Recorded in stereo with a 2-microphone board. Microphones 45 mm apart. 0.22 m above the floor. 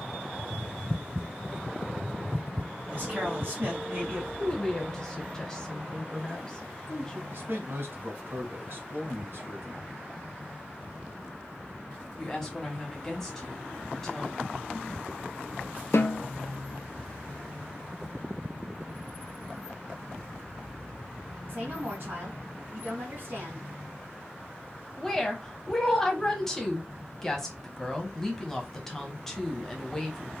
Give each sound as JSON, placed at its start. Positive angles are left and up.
{"t": 2.9, "sound": "a man speaking", "side_deg": -40, "distance_m": 2.0}
{"t": 4.4, "sound": "a woman speaking", "side_deg": 15, "distance_m": 1.0}
{"t": 7.3, "sound": "a man speaking", "side_deg": -55, "distance_m": 1.7}
{"t": 12.2, "sound": "a woman speaking", "side_deg": 10, "distance_m": 1.7}
{"t": 15.9, "sound": "a snare drum", "side_deg": 80, "distance_m": 0.5}
{"t": 21.5, "sound": "a woman speaking", "side_deg": -55, "distance_m": 2.5}
{"t": 25.0, "sound": "a woman speaking", "side_deg": 10, "distance_m": 1.0}